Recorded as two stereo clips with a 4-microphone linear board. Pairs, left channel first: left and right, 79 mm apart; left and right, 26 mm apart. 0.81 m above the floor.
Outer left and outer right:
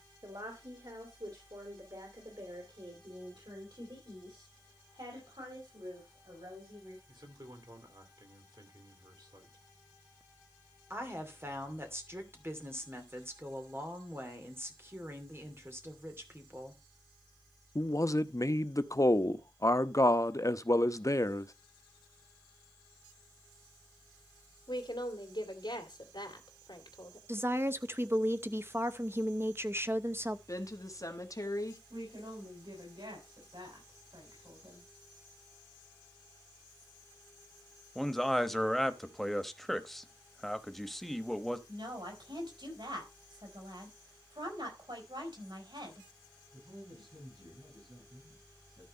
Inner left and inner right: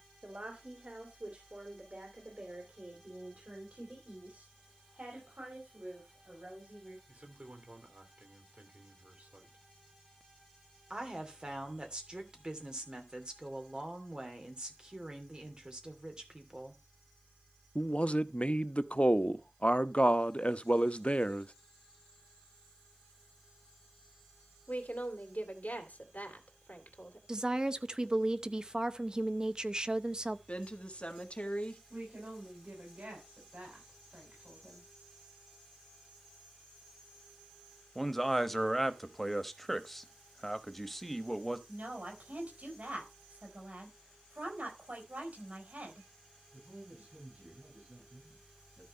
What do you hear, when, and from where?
0.2 s a woman speaking: 60° right (ahead or behind), 2.5 m; by 7.0 s 80° right, 5.5 m
7.1 s a man speaking: 70° right (ahead or behind), 3 m
10.9 s a woman speaking: 30° right (ahead or behind), 2.5 m
17.8 s a man speaking: 45° left (ahead or behind), 0.7 m
24.7 s a woman speaking: 65° left (ahead or behind), 2.5 m
27.3 s a woman speaking: 30° right (ahead or behind), 0.7 m
30.5 s a woman speaking: 45° left (ahead or behind), 1.7 m
31.9 s a woman speaking: 80° right, 6 m
38.0 s a man speaking: 5° left (ahead or behind), 1.0 m
41.7 s a woman speaking: 75° right (ahead or behind), 4.5 m
46.5 s a man speaking: 70° right (ahead or behind), 6 m